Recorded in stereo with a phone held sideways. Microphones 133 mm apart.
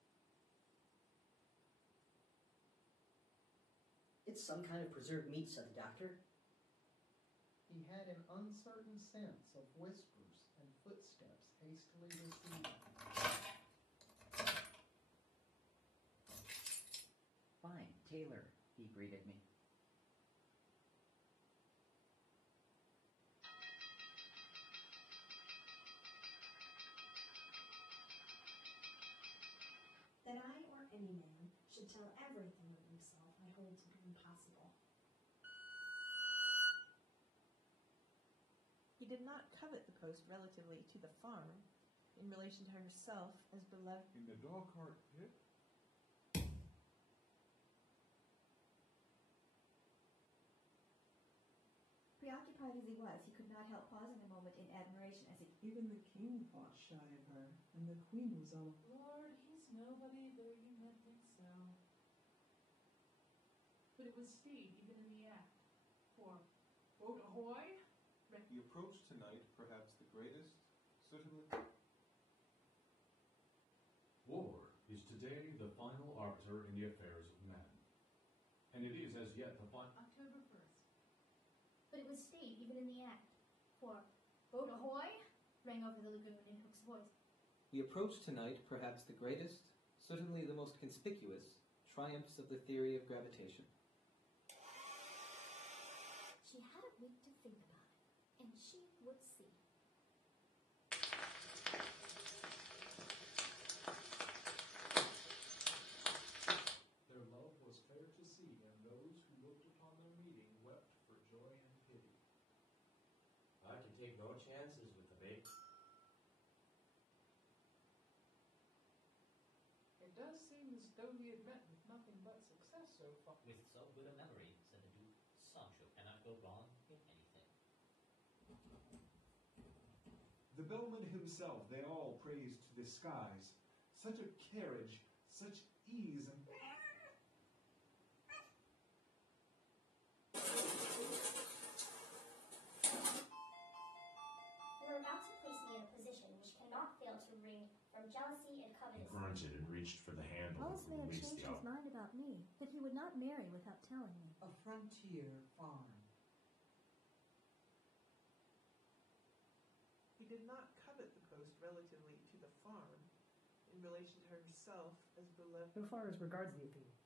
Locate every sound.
4.3 s a man speaking: 75° left (ahead or behind), 2 m; by 6.2 s 30° left (ahead or behind), 1.1 m
7.7 s a woman speaking: 35° left (ahead or behind), 1.1 m
12.1 s keys jangling: 10° left (ahead or behind), 0.8 m
17.6 s a man speaking: 20° right (ahead or behind), 0.6 m
23.4 s a bell: 10° right (ahead or behind), 0.6 m
30.2 s a woman speaking: 80° left, 3 m
35.4 s a violin: 15° right (ahead or behind), 1.0 m
39.0 s a woman speaking: 30° right (ahead or behind), 0.6 m
44.1 s a man speaking: 20° left (ahead or behind), 0.6 m
46.3 s a thud: 75° left (ahead or behind), 0.8 m
52.2 s a woman speaking: 50° left (ahead or behind), 0.8 m
55.6 s a woman speaking: 50° right (ahead or behind), 1.1 m
58.8 s a woman speaking: 70° left (ahead or behind), 3 m
64.0 s a woman speaking: 50° right (ahead or behind), 1.1 m
68.5 s a man speaking: 30° left (ahead or behind), 1.1 m
71.5 s a thud: 25° right (ahead or behind), 1.1 m
74.2 s a man speaking: 70° left (ahead or behind), 3 m
80.0 s a woman speaking: 80° left, 3 m
81.9 s a woman speaking: 30° left (ahead or behind), 1.3 m
87.7 s a man speaking: 45° left (ahead or behind), 0.8 m
94.5 s a hair dryer: 60° right (ahead or behind), 0.5 m
96.4 s a woman speaking: 35° left (ahead or behind), 1.0 m
100.9 s frying: 5° left (ahead or behind), 0.7 m
107.1 s a man speaking: 65° left (ahead or behind), 3 m
113.6 s a man speaking: 65° left (ahead or behind), 3 m
115.5 s a bell: 35° right (ahead or behind), 0.9 m
120.0 s a woman speaking: 35° right (ahead or behind), 1.1 m
123.4 s a man speaking: 70° left (ahead or behind), 1.7 m
128.4 s writing: 80° left, 2.5 m
130.5 s a man speaking: 50° right (ahead or behind), 2 m
136.5 s a cat meowing: 80° left, 1.3 m
140.3 s a bird: 80° left, 2 m
143.3 s a ringtone: 85° left, 2.5 m
144.8 s a woman speaking: 65° left (ahead or behind), 2.5 m
148.9 s a man speaking: 55° left (ahead or behind), 1.1 m
150.6 s a woman speaking: 25° right (ahead or behind), 0.5 m
154.4 s a woman speaking: 55° right (ahead or behind), 1.5 m
160.2 s a woman speaking: 20° right (ahead or behind), 0.9 m
165.8 s a man speaking: centre (ahead or behind), 0.5 m